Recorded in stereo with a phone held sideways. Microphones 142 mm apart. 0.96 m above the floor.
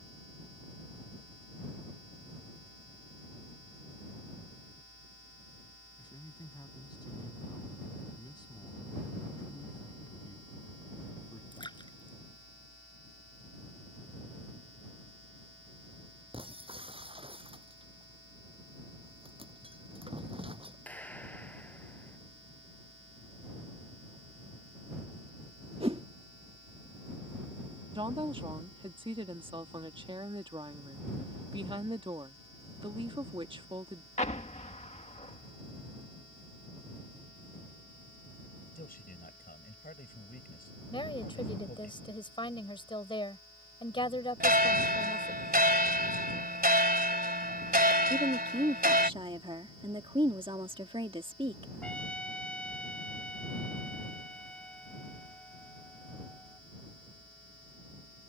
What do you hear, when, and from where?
6.0 s a man speaking: 30° left (ahead or behind)
11.5 s a splash: 30° left (ahead or behind)
16.3 s breaking glass: 35° right (ahead or behind)
20.9 s a clap: 10° left (ahead or behind)
25.8 s a whoosh: 40° right (ahead or behind)
27.9 s a woman speaking: 35° right (ahead or behind)
34.2 s an explosion: 50° left (ahead or behind)
38.8 s a man speaking: 80° left
40.9 s a woman speaking: 35° left (ahead or behind)
44.4 s a bell: 80° right
48.1 s a woman speaking: 35° right (ahead or behind)
51.8 s a trumpet: 10° left (ahead or behind)